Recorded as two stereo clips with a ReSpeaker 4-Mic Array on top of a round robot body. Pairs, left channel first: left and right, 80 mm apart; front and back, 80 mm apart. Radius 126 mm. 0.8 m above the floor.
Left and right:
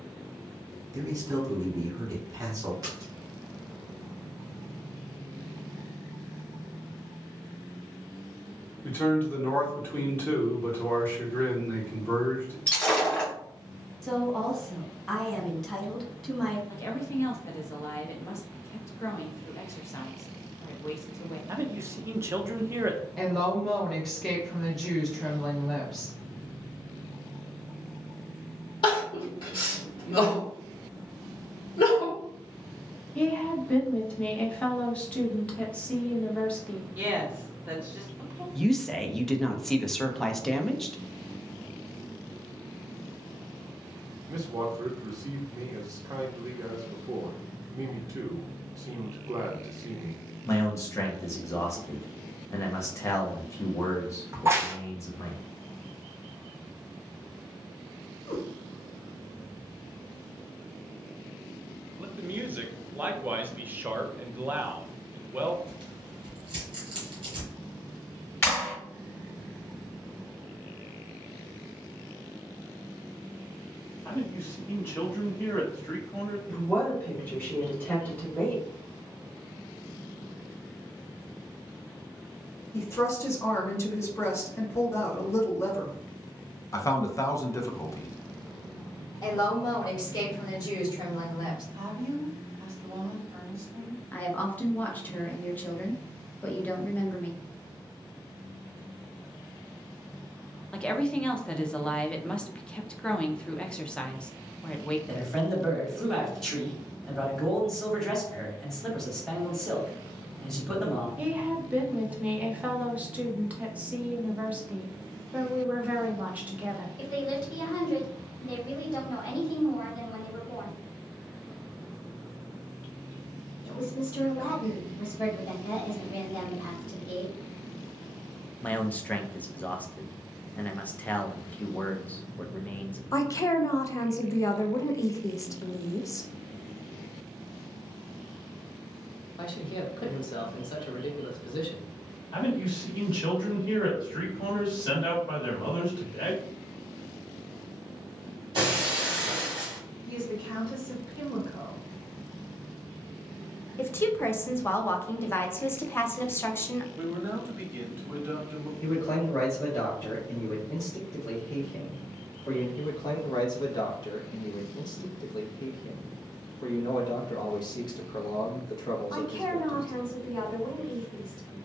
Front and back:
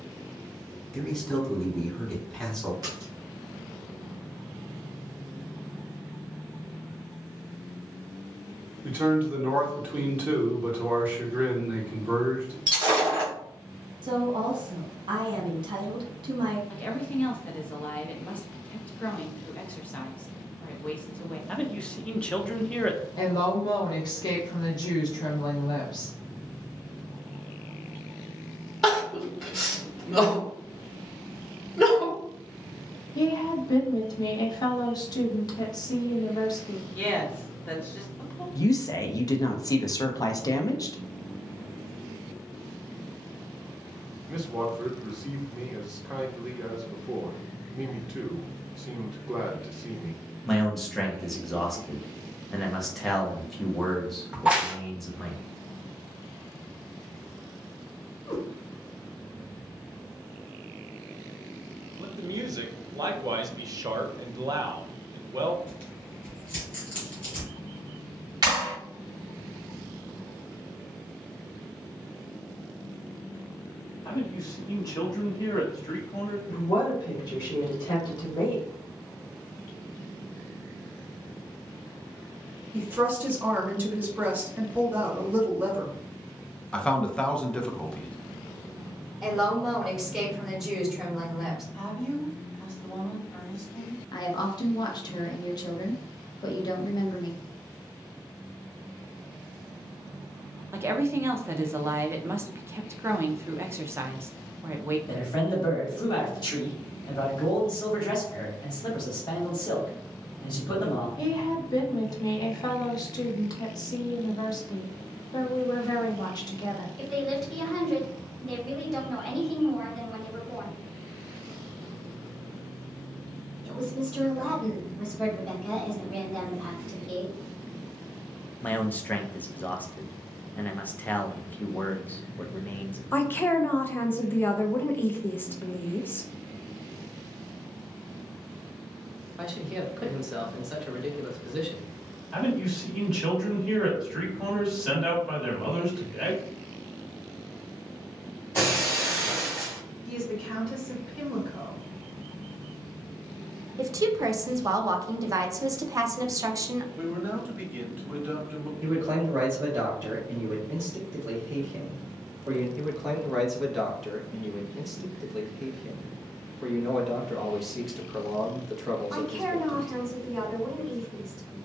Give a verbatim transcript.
Aristotele vi hörde pencil. We turned to the north between two, but to our chagrin they converged. So also, I am entitled to my... Like everything else that is alive, it must be kept growing through exercise, or it wastes away. Haven't you seen children here? A low moan escaped from the Jew's trembling lips. No. No. He had been with me, a fellow student at C University. Yes, that's just... You say you did not see the surplice damaged? Miss Watford received me as kindly as before. Mimi, too, seemed glad to see me. My own strength is exhausted, and I must tell in a few words what remains of my... Let the music likewise be sharp and loud, and well... Haven't you seen children here at the street corner? What a picture she had attempted to make. He thrust his arm into his breast and pulled out a little lever. I found a thousand difficulties. A low moan escaped from the Jew's trembling lips. Have you? asked the woman earnestly. I have often watched her and your children, but you don't remember me. Like everything else that is alive, it must be kept growing through exercise, or it waits. Then her friend the bird flew out of the tree and brought a gold and silver dress for her and slippers of spangled silk, and she put them on. He had been with me, a fellow student at C University, where we were very much together. If they live to be a hundred, they really don't know anything more than when they were born. It was Mister Aladdin, whispered Rebecca as it ran down the path to the gate. My own strength is exhausted, and I must tell in a few words what remains. I care not, answered the other, what an atheist believes. Why should he have put himself in such a ridiculous position? Haven't you seen children here at the street corners sent out by their mothers to beg? He is the Countess of Pimlico. If two persons while walking divide so as to pass an obstruction... We were now to begin to adopt a... You would claim the rights of a doctor, and you would instinctively hate him. For you, you would claim the rights of a doctor, and you would instinctively hate him. For you know a doctor always seeks to prolong the troubles I of his care not, answered the other, what an atheist.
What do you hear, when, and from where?
0.9 s a man speaking: 80° right, 1.3 m
2.8 s a splash: 135° right, 0.5 m
8.8 s a man speaking: 135° left, 1.1 m
12.7 s breaking glass: 160° left, 1.3 m
14.0 s a woman speaking: 175° left, 1.0 m
16.7 s a woman speaking: 65° left, 0.9 m
21.5 s a man speaking: 65° right, 0.5 m
23.2 s a woman speaking: straight ahead, 0.7 m
28.8 s crying: 90° left, 1.3 m
33.1 s a woman speaking: 20° left, 0.7 m
37.0 s a woman speaking: 40° right, 1.1 m
38.5 s a woman speaking: 5° left, 0.6 m
44.3 s a man speaking: 100° right, 0.6 m
50.5 s a man speaking: 85° left, 0.8 m
54.3 s a crack: 115° right, 0.7 m
58.3 s a cat meowing: 65° left, 1.2 m
62.0 s a man speaking: 150° right, 0.6 m
65.7 s tearing paper: 70° right, 1.0 m
68.4 s a clap: 150° left, 1.3 m
74.0 s a man speaking: 35° left, 0.9 m
76.5 s a woman speaking: 20° left, 1.3 m
82.7 s a woman speaking: 125° left, 0.7 m
86.7 s a man speaking: 70° left, 0.5 m
89.2 s a woman speaking: 95° left, 1.5 m
91.7 s a woman speaking: 65° right, 1.1 m
94.1 s a woman speaking: 25° left, 0.7 m
100.7 s a woman speaking: 160° left, 0.6 m
105.1 s a man speaking: 5° left, 1.3 m
111.2 s a woman speaking: 20° right, 0.8 m
117.0 s a woman speaking: 95° left, 1.7 m
123.6 s a woman speaking: 80° left, 1.5 m
128.6 s a man speaking: 45° left, 0.5 m
133.1 s a woman speaking: 60° left, 0.5 m
139.4 s a man speaking: 100° left, 0.9 m
142.3 s a man speaking: 100° left, 1.6 m
148.5 s breaking glass: 70° right, 1.0 m
150.1 s a woman speaking: 90° left, 1.6 m
153.8 s a woman speaking: 145° left, 0.5 m
157.0 s a man speaking: 130° right, 0.9 m
158.8 s a man speaking: 125° left, 1.1 m
162.8 s a man speaking: 95° left, 0.9 m
169.1 s a woman speaking: 85° left, 1.7 m